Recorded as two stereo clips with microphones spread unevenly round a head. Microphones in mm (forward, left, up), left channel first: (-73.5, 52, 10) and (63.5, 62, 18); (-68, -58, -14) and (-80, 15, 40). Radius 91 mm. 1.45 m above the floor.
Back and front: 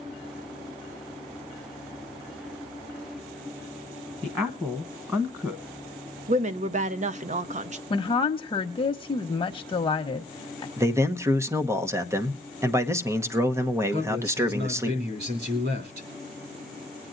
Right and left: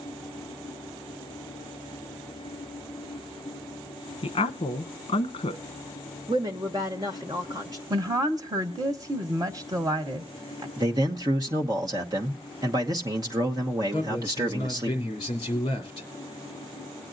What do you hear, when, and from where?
4.2 s a woman speaking: 70° right, 0.8 m
6.3 s a woman speaking: 40° left, 0.9 m
7.9 s a woman speaking: 125° left, 1.1 m
10.8 s a man speaking: 75° left, 1.0 m
13.9 s a man speaking: 30° right, 3.5 m